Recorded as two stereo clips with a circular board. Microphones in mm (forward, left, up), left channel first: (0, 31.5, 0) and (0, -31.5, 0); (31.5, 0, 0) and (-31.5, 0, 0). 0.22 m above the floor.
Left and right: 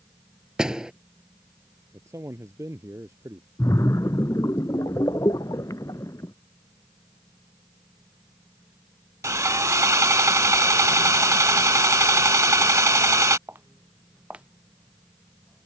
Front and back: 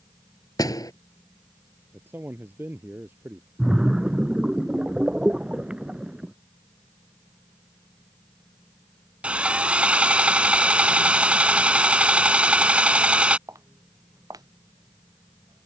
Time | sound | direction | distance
0.6 | a door slam | 10° right | ?
1.9 | a man speaking | 125° right | ?
3.6 | a splash | 105° left | ?
9.2 | sawing | 110° right | ?
13.5 | footsteps | 140° right | ?